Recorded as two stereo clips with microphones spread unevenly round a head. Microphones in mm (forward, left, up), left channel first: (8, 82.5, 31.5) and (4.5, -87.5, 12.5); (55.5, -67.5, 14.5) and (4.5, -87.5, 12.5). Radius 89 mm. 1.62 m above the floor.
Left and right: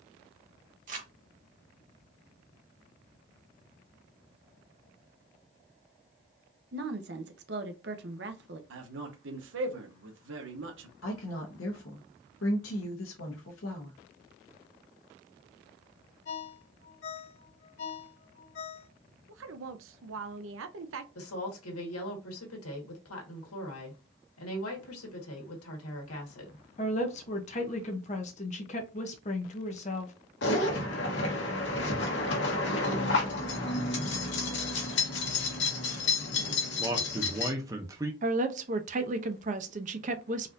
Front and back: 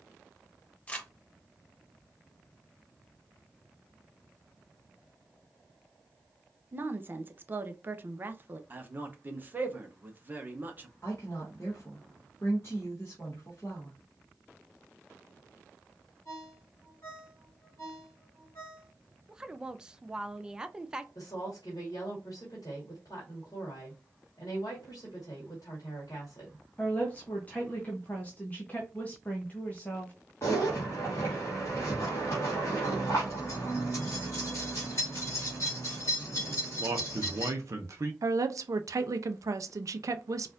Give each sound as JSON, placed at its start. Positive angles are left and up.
{"t": 0.9, "sound": "crumpling", "azimuth_deg": -45, "distance_m": 1.4}
{"t": 6.7, "sound": "a woman speaking", "azimuth_deg": -110, "distance_m": 0.7}
{"t": 8.7, "sound": "a man speaking", "azimuth_deg": -100, "distance_m": 1.1}
{"t": 11.0, "sound": "a woman speaking", "azimuth_deg": 95, "distance_m": 1.0}
{"t": 16.2, "sound": "a ringtone", "azimuth_deg": 85, "distance_m": 1.6}
{"t": 19.3, "sound": "a woman speaking", "azimuth_deg": -80, "distance_m": 0.5}
{"t": 21.1, "sound": "a woman speaking", "azimuth_deg": 90, "distance_m": 1.5}
{"t": 26.8, "sound": "a woman speaking", "azimuth_deg": 80, "distance_m": 0.7}
{"t": 30.4, "sound": "a zipper", "azimuth_deg": 85, "distance_m": 1.3}
{"t": 36.8, "sound": "a man speaking", "azimuth_deg": -165, "distance_m": 0.7}
{"t": 38.2, "sound": "a woman speaking", "azimuth_deg": -140, "distance_m": 0.6}